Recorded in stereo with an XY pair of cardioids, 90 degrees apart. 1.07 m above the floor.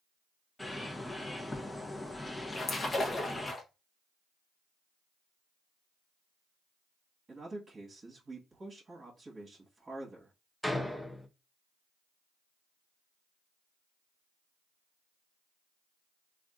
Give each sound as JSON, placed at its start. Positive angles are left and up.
{"t": 0.6, "sound": "a bird", "azimuth_deg": 20, "distance_m": 0.9}
{"t": 2.5, "sound": "a splash", "azimuth_deg": 35, "distance_m": 1.0}
{"t": 7.3, "sound": "a man speaking", "azimuth_deg": -30, "distance_m": 1.3}
{"t": 10.6, "sound": "a door slam", "azimuth_deg": 5, "distance_m": 0.6}